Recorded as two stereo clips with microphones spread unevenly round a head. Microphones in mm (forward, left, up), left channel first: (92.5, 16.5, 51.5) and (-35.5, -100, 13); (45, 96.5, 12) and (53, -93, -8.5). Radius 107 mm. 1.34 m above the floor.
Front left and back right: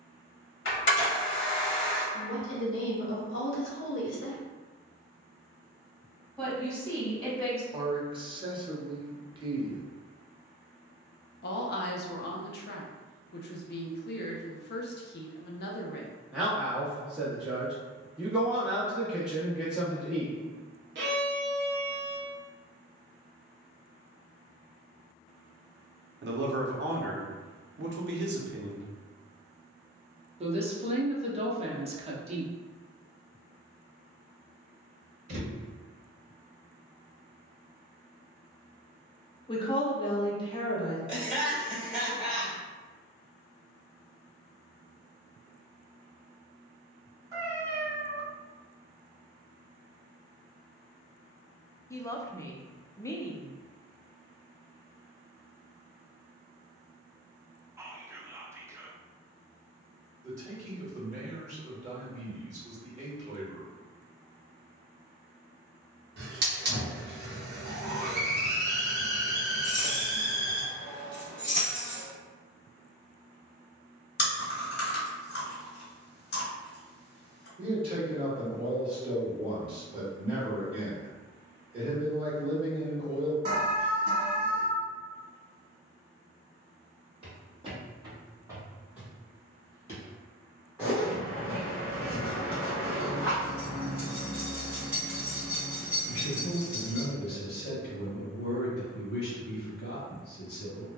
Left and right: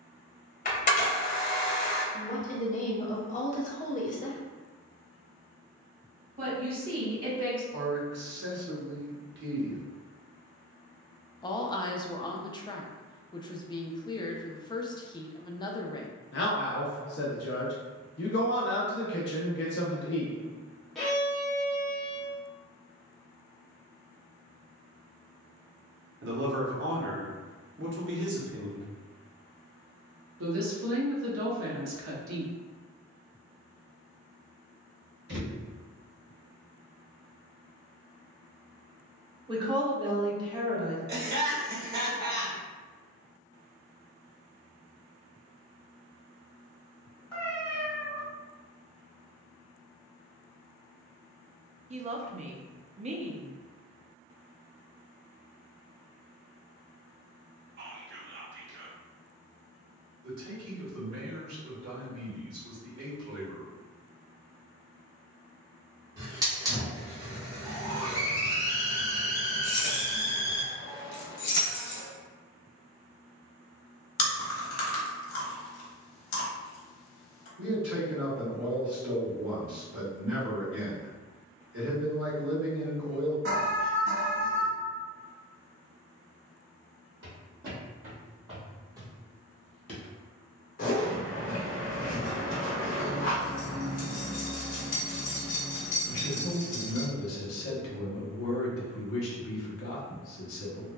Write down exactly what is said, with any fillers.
What in the name of all that's holy is that? But you see, it begs. Are excessively tedious. All eyes were on the track, which was being cleared for the first heat of another ray. Now, Alf, said the judge, you go on out to the kitchen and get something to eat. And the lover of honor, what will be his opinion? So this fling with the Dauphin has cut deep. We call the valley paradise. He loved me. Me. The taking of the mayors of Diomedes was the eighth labor. We had taken up an oil stove once, but never again. It had been like living in an oil... "I should hope that none of us have said to him a word that would wish to be forgotten," said Sybil.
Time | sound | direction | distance
0.7 | a camera shutter | 55° left | 1.0 m
2.1 | a woman speaking | 40° left | 0.9 m
6.4 | a woman speaking | 45° right | 1.9 m
7.7 | a man speaking | 85° right | 0.8 m
11.4 | a woman speaking | 25° left | 0.5 m
16.3 | a man speaking | 135° left | 0.5 m
20.9 | a violin | straight behind | 0.5 m
26.2 | a man speaking | 125° right | 0.7 m
30.4 | a woman speaking | 85° right | 0.8 m
35.3 | a thud | 95° right | 1.5 m
39.5 | a woman speaking | 20° right | 1.0 m
41.1 | laughter | 50° right | 1.7 m
47.3 | a cat meowing | 145° left | 1.2 m
51.9 | a woman speaking | 35° right | 0.6 m
57.8 | whispering | 65° right | 0.6 m
60.2 | a man speaking | 90° right | 1.4 m
66.2 | a hiss | 160° right | 0.8 m
69.6 | keys jangling | 100° left | 0.9 m
74.2 | chewing | 85° left | 1.0 m
77.6 | a man speaking | 80° right | 1.4 m
83.5 | an alarm | 100° right | 1.5 m
87.2 | footsteps | 80° right | 1.9 m
90.8 | a zipper | 130° left | 0.8 m
96.1 | a man speaking | 85° left | 1.0 m